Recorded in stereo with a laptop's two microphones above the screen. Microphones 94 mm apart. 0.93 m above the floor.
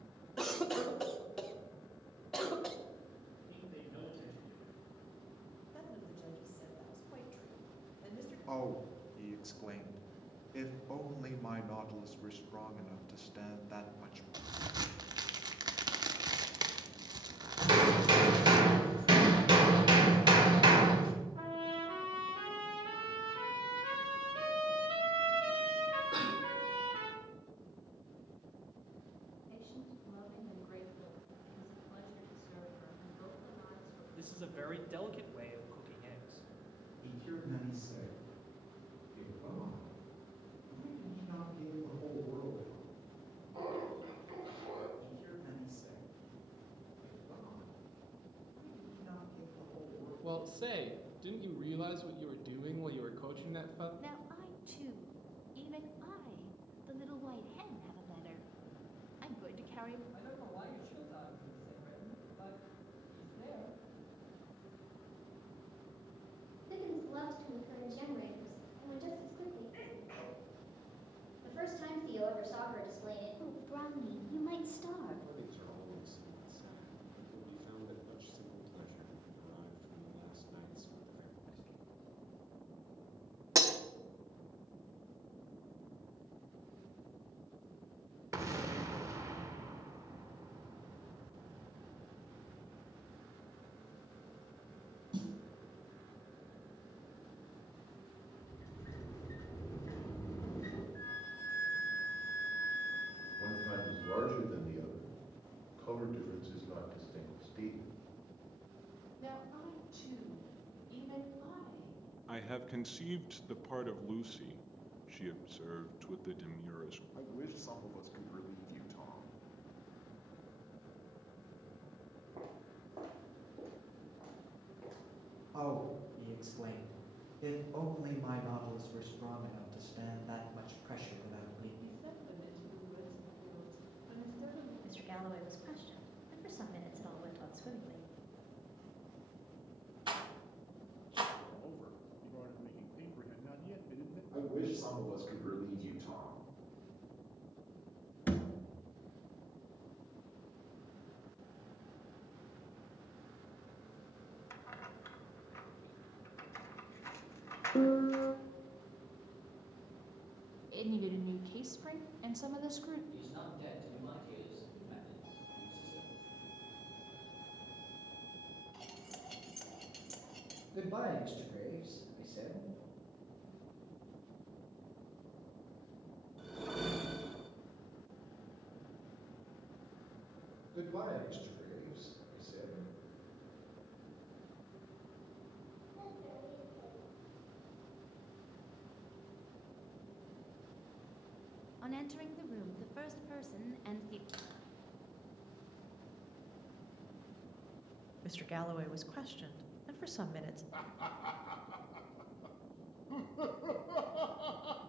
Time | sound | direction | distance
0.4 | a cough | 5° left (ahead or behind) | 2.0 m
3.4 | a man speaking | 30° right (ahead or behind) | 2 m
5.7 | a woman speaking | 15° left (ahead or behind) | 1.6 m
8.5 | a man speaking | centre (ahead or behind) | 1.5 m
14.3 | a crack | 45° right (ahead or behind) | 0.6 m
17.6 | hammering | 55° right (ahead or behind) | 2 m
21.4 | a trumpet | 75° right (ahead or behind) | 2 m
26.1 | a cough | 75° right (ahead or behind) | 4 m
29.5 | a woman speaking | 20° left (ahead or behind) | 4 m
34.1 | a man speaking | 15° right (ahead or behind) | 1.3 m
37.0 | a man speaking | 35° right (ahead or behind) | 5.5 m
43.5 | laughter | 65° right (ahead or behind) | 3 m
45.0 | a man speaking | 25° right (ahead or behind) | 5 m
50.2 | a man speaking | 55° right (ahead or behind) | 0.8 m
54.0 | a woman speaking | 15° right (ahead or behind) | 1.1 m
60.1 | a man speaking | 15° left (ahead or behind) | 4.5 m
66.7 | a woman speaking | 45° right (ahead or behind) | 1.8 m
69.7 | a sneeze | 15° left (ahead or behind) | 4 m
71.4 | a woman speaking | 30° right (ahead or behind) | 3 m
73.4 | a woman speaking | 20° left (ahead or behind) | 1.9 m
75.2 | a man speaking | 60° right (ahead or behind) | 1.4 m
81.4 | whispering | centre (ahead or behind) | 3 m
83.5 | breaking glass | 35° right (ahead or behind) | 0.8 m
88.3 | an explosion | 35° right (ahead or behind) | 1.1 m
95.1 | a snare drum | 55° right (ahead or behind) | 1.4 m
98.4 | a sliding door | 30° left (ahead or behind) | 1.3 m
101.0 | a flute | 20° left (ahead or behind) | 1.6 m
103.4 | a man speaking | 10° right (ahead or behind) | 3.5 m
109.2 | a woman speaking | 35° right (ahead or behind) | 3 m
112.3 | a man speaking | 5° right (ahead or behind) | 0.5 m
117.1 | a man speaking | 30° left (ahead or behind) | 0.7 m
122.4 | footsteps | 65° right (ahead or behind) | 2.5 m
125.5 | a man speaking | 45° right (ahead or behind) | 1.6 m
131.8 | a woman speaking | 70° right (ahead or behind) | 2 m
134.8 | a woman speaking | 15° right (ahead or behind) | 1.4 m
140.1 | a rattle | 60° right (ahead or behind) | 1.1 m
141.4 | a man speaking | 25° left (ahead or behind) | 0.7 m
144.3 | a man speaking | 25° right (ahead or behind) | 3.5 m
148.3 | a thud | 20° left (ahead or behind) | 1.0 m
154.5 | keys jangling | 30° left (ahead or behind) | 0.8 m
157.8 | a piano | 65° left (ahead or behind) | 0.7 m
160.7 | a woman speaking | 40° right (ahead or behind) | 0.6 m
163.1 | a man speaking | 80° right | 2.5 m
165.2 | a violin | 50° right (ahead or behind) | 4 m
168.7 | cutlery clinking | centre (ahead or behind) | 1.7 m
170.7 | a man speaking | 55° right (ahead or behind) | 1.1 m
176.4 | a whoosh | centre (ahead or behind) | 0.7 m
180.7 | a man speaking | 55° right (ahead or behind) | 2.5 m
185.9 | a child speaking | 20° right (ahead or behind) | 4 m
191.8 | a woman speaking | 5° left (ahead or behind) | 0.6 m
194.3 | crushing | 55° right (ahead or behind) | 1.0 m
198.2 | a woman speaking | centre (ahead or behind) | 0.8 m
200.7 | laughter | 55° left (ahead or behind) | 0.6 m